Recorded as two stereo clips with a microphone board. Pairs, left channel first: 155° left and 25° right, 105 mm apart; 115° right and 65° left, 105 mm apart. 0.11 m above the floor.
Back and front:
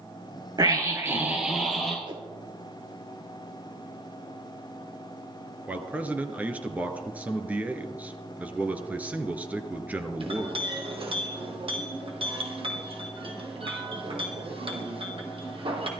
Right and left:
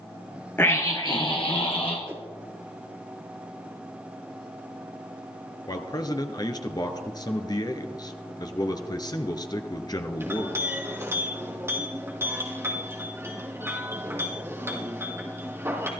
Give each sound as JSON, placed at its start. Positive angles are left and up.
{"t": 0.6, "sound": "a scream", "azimuth_deg": -50, "distance_m": 1.7}
{"t": 2.0, "sound": "a whoosh", "azimuth_deg": 5, "distance_m": 2.0}
{"t": 5.7, "sound": "a man speaking", "azimuth_deg": -90, "distance_m": 1.4}
{"t": 10.2, "sound": "a clink", "azimuth_deg": 0, "distance_m": 2.0}